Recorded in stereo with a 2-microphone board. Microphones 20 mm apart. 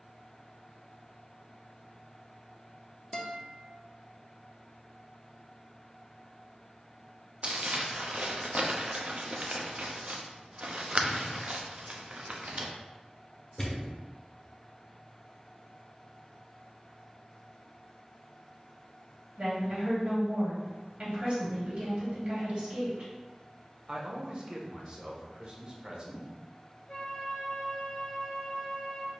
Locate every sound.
3.1 s a guitar: 30° left (ahead or behind), 0.6 m
7.4 s crumpling: 55° right (ahead or behind), 0.6 m
13.6 s a thud: 25° left (ahead or behind), 1.0 m
19.4 s a woman speaking: 75° right (ahead or behind), 2 m
23.9 s a man speaking: 40° right (ahead or behind), 1.0 m
26.9 s a flute: 35° left (ahead or behind), 1.0 m